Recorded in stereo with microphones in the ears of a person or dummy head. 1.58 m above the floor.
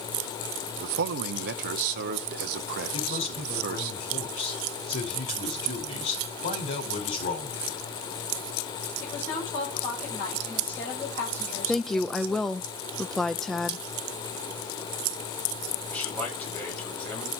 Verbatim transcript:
The following letter served as a preface to the first. Horse, said he to his gillies, find out what is wrong. It was now twelve o'clock at night, and instead of the passengers... Thank you, I will, replied Tad. I should like today to examine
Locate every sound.
0.8 s a man speaking: 60° right (ahead or behind), 0.9 m
2.9 s a man speaking: 45° left (ahead or behind), 5 m
9.0 s a woman speaking: 15° left (ahead or behind), 7 m
11.7 s a woman speaking: centre (ahead or behind), 0.6 m
15.9 s a man speaking: 10° left (ahead or behind), 7 m